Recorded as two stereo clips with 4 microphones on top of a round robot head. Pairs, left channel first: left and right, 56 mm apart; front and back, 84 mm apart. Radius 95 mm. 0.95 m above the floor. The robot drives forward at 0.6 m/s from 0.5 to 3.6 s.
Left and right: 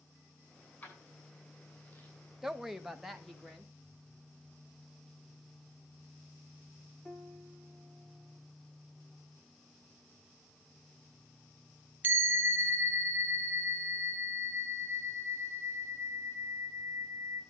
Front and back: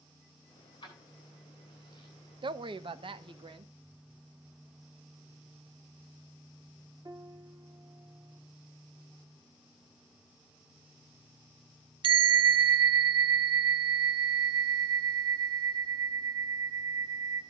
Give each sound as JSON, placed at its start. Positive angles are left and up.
{"t": 0.8, "sound": "keys jangling", "azimuth_deg": 30, "distance_m": 7.0}
{"t": 2.4, "sound": "a woman speaking", "azimuth_deg": -175, "distance_m": 0.7}
{"t": 7.0, "sound": "a piano", "azimuth_deg": 175, "distance_m": 1.3}
{"t": 12.0, "sound": "a bell", "azimuth_deg": -150, "distance_m": 1.2}